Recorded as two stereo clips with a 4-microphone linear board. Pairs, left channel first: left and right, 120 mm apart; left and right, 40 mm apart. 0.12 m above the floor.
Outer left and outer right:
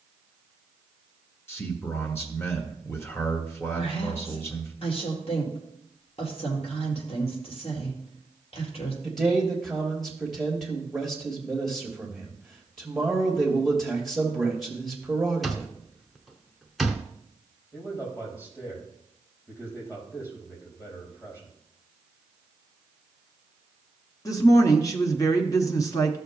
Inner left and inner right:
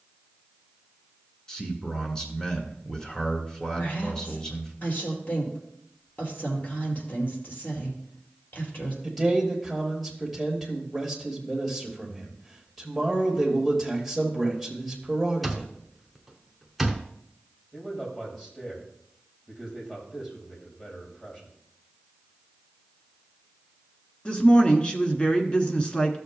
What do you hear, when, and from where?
1.5 s a man speaking: 20° left (ahead or behind), 1.6 m
3.7 s a woman speaking: 55° left (ahead or behind), 3.5 m
9.0 s a man speaking: centre (ahead or behind), 3 m
15.4 s an alarm clock: centre (ahead or behind), 0.9 m
17.7 s a man speaking: 25° left (ahead or behind), 4.5 m
24.2 s a woman speaking: 30° left (ahead or behind), 1.2 m